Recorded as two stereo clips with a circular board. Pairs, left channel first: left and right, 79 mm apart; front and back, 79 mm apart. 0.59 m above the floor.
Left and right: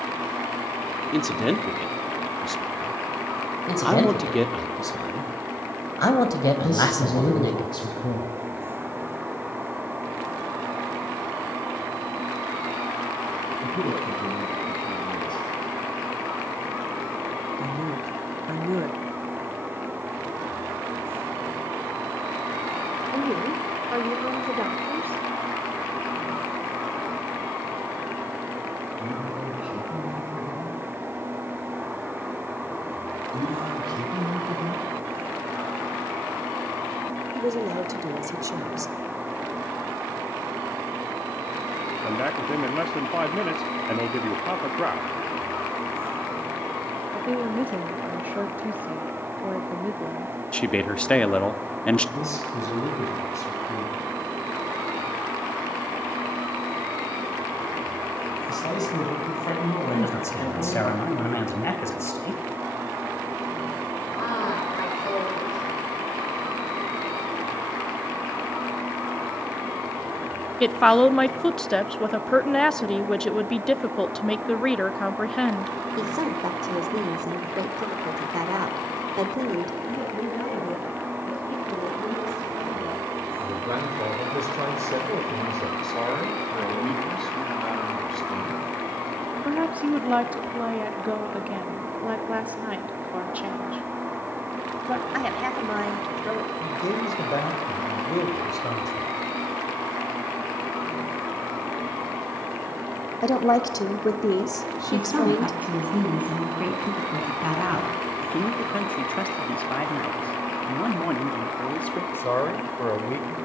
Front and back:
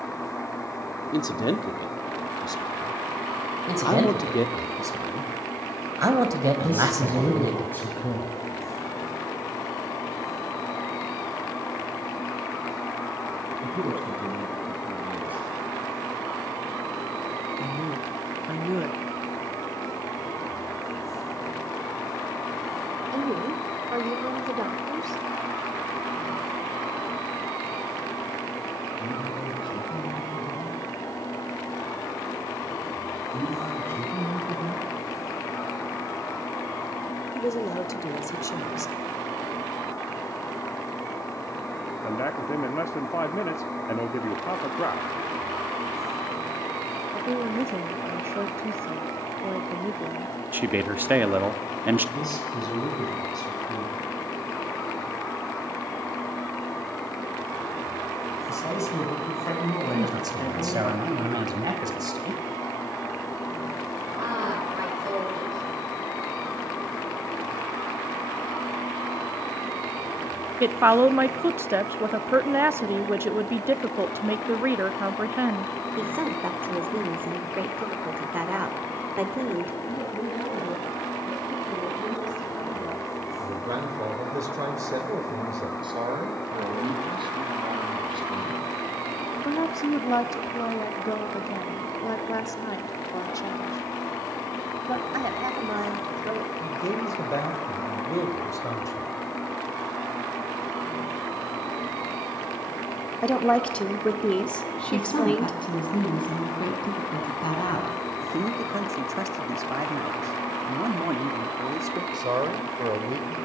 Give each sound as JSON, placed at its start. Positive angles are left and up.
{"t": 1.1, "sound": "a man speaking", "azimuth_deg": 5, "distance_m": 1.3}
{"t": 3.7, "sound": "a man speaking", "azimuth_deg": 135, "distance_m": 3.0}
{"t": 6.6, "sound": "a man speaking", "azimuth_deg": 65, "distance_m": 3.0}
{"t": 13.6, "sound": "a man speaking", "azimuth_deg": 110, "distance_m": 4.5}
{"t": 17.6, "sound": "a man speaking", "azimuth_deg": -125, "distance_m": 0.9}
{"t": 23.1, "sound": "a woman speaking", "azimuth_deg": -150, "distance_m": 1.6}
{"t": 29.0, "sound": "a man speaking", "azimuth_deg": -10, "distance_m": 7.5}
{"t": 33.3, "sound": "a man speaking", "azimuth_deg": -60, "distance_m": 5.5}
{"t": 37.4, "sound": "a woman speaking", "azimuth_deg": -45, "distance_m": 1.5}
{"t": 42.0, "sound": "a man speaking", "azimuth_deg": -10, "distance_m": 0.7}
{"t": 47.1, "sound": "a woman speaking", "azimuth_deg": -145, "distance_m": 0.8}
{"t": 50.5, "sound": "a man speaking", "azimuth_deg": 150, "distance_m": 0.9}
{"t": 52.1, "sound": "a man speaking", "azimuth_deg": 40, "distance_m": 6.0}
{"t": 58.5, "sound": "a man speaking", "azimuth_deg": 55, "distance_m": 5.5}
{"t": 59.9, "sound": "a man speaking", "azimuth_deg": 145, "distance_m": 4.0}
{"t": 64.1, "sound": "a woman speaking", "azimuth_deg": 135, "distance_m": 8.5}
{"t": 70.6, "sound": "a woman speaking", "azimuth_deg": 165, "distance_m": 0.7}
{"t": 76.0, "sound": "a woman speaking", "azimuth_deg": -115, "distance_m": 2.0}
{"t": 79.8, "sound": "a woman speaking", "azimuth_deg": 35, "distance_m": 8.5}
{"t": 83.4, "sound": "a man speaking", "azimuth_deg": -135, "distance_m": 3.0}
{"t": 85.8, "sound": "a man speaking", "azimuth_deg": 175, "distance_m": 4.0}
{"t": 89.5, "sound": "a woman speaking", "azimuth_deg": -25, "distance_m": 1.5}
{"t": 95.1, "sound": "a woman speaking", "azimuth_deg": -175, "distance_m": 1.7}
{"t": 96.6, "sound": "a man speaking", "azimuth_deg": 50, "distance_m": 3.0}
{"t": 103.2, "sound": "a woman speaking", "azimuth_deg": 75, "distance_m": 1.6}
{"t": 104.9, "sound": "a woman speaking", "azimuth_deg": -20, "distance_m": 5.0}
{"t": 108.2, "sound": "a man speaking", "azimuth_deg": 155, "distance_m": 1.1}
{"t": 112.1, "sound": "a man speaking", "azimuth_deg": 150, "distance_m": 1.9}